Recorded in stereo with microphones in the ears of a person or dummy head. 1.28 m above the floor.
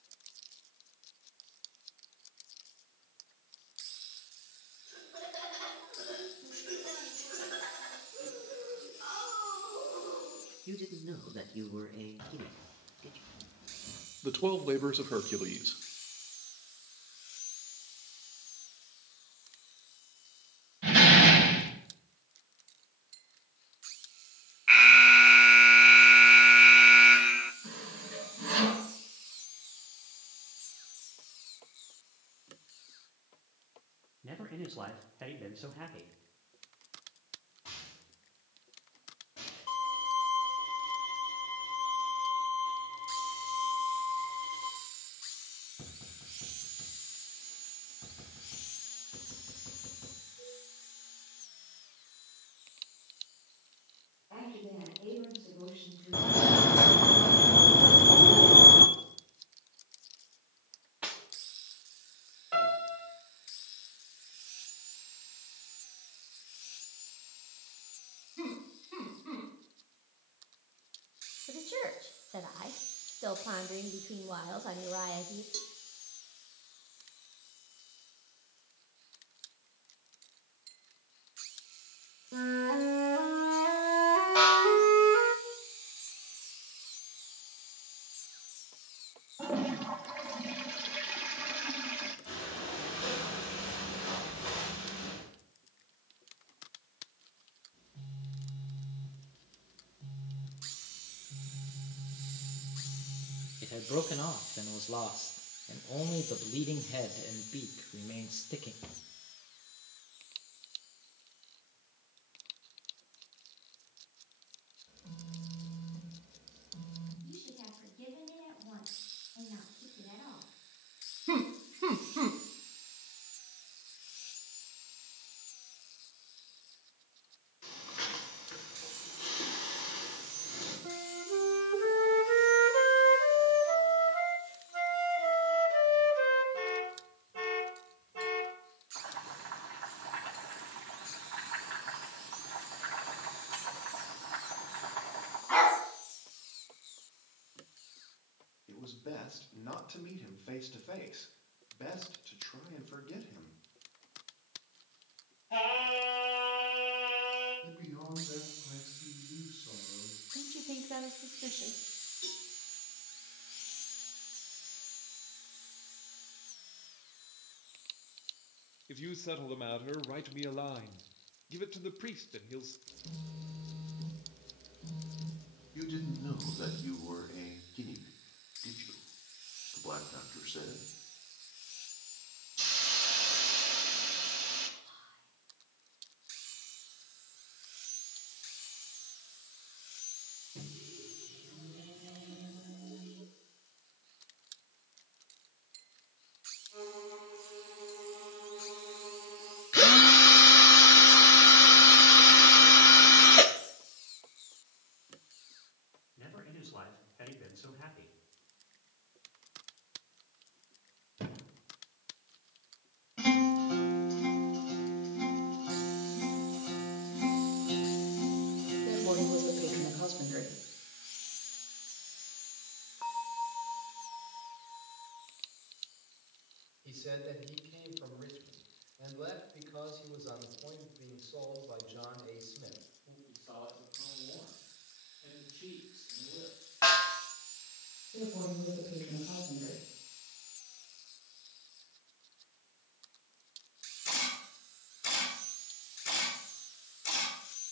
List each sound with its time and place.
4.9 s laughter: 20° right (ahead or behind), 4.5 m; by 10.6 s 70° right (ahead or behind), 1.9 m
10.7 s a man speaking: 60° right (ahead or behind), 1.3 m
12.2 s footsteps: 40° left (ahead or behind), 8 m
14.2 s a man speaking: 20° right (ahead or behind), 1.0 m
20.8 s a door slam: 80° right, 4.5 m
24.7 s an alarm: 5° right (ahead or behind), 0.6 m
27.6 s sawing: 75° right (ahead or behind), 4 m
34.2 s a man speaking: 5° right (ahead or behind), 1.3 m
37.6 s a rattle: 30° left (ahead or behind), 7.5 m
39.7 s a violin: 50° left (ahead or behind), 3 m
45.8 s tapping: 25° left (ahead or behind), 3.5 m
50.4 s a cowbell: 75° right (ahead or behind), 4 m
54.3 s a woman speaking: 25° left (ahead or behind), 8.5 m
56.1 s a fire alarm: 15° left (ahead or behind), 0.8 m
61.0 s cutlery clinking: 10° right (ahead or behind), 1.4 m
62.5 s a piano: centre (ahead or behind), 7 m
68.4 s laughter: 5° right (ahead or behind), 6 m
71.5 s a woman speaking: 25° right (ahead or behind), 0.9 m
75.5 s a cowbell: 65° right (ahead or behind), 0.8 m
82.3 s a flute: 85° right, 1.4 m
84.3 s a snare drum: 30° left (ahead or behind), 8.5 m
89.4 s a toilet flushing: 15° right (ahead or behind), 1.2 m
92.2 s breathing: 35° left (ahead or behind), 6.5 m
97.7 s a phone buzzing: 5° right (ahead or behind), 3.5 m
103.6 s a man speaking: 25° left (ahead or behind), 0.8 m
108.8 s a cupboard door: 10° right (ahead or behind), 0.9 m
114.9 s a phone buzzing: 10° right (ahead or behind), 5.5 m
117.2 s a woman speaking: 45° left (ahead or behind), 7 m
121.3 s laughter: 25° right (ahead or behind), 0.9 m
127.6 s breathing: 45° left (ahead or behind), 4 m
130.8 s a flute: 70° right (ahead or behind), 4 m
136.5 s an alarm: 75° right (ahead or behind), 4 m
138.9 s boiling: 75° right (ahead or behind), 3.5 m
145.5 s a dog barking: 10° left (ahead or behind), 3 m
148.7 s a man speaking: 35° left (ahead or behind), 2 m
155.5 s singing: 45° left (ahead or behind), 6.5 m
157.6 s a man speaking: 40° left (ahead or behind), 8 m
160.3 s a woman speaking: 40° right (ahead or behind), 2 m
162.2 s a cowbell: 10° left (ahead or behind), 6 m
168.9 s a man speaking: 35° left (ahead or behind), 0.7 m
172.9 s a phone buzzing: 10° left (ahead or behind), 8 m
175.7 s a man speaking: 20° left (ahead or behind), 2 m
182.6 s a hiss: 85° right, 3 m
184.8 s whispering: 40° left (ahead or behind), 8 m
190.6 s a microwave: 60° right (ahead or behind), 1.9 m
196.7 s a violin: 25° left (ahead or behind), 6 m
199.7 s a drill: 15° left (ahead or behind), 0.9 m
206.2 s a man speaking: 60° left (ahead or behind), 3 m
211.2 s a thud: 65° right (ahead or behind), 2.5 m
213.2 s a guitar: 5° left (ahead or behind), 3.5 m
218.8 s a woman speaking: 65° right (ahead or behind), 3.5 m
223.0 s a bell: 5° left (ahead or behind), 1.0 m
226.8 s a man speaking: 70° right (ahead or behind), 5 m
233.3 s a man speaking: 25° left (ahead or behind), 6 m
236.8 s a snare drum: 20° left (ahead or behind), 2.5 m
238.1 s a woman speaking: 45° left (ahead or behind), 5.5 m
244.1 s a camera shutter: 60° left (ahead or behind), 4 m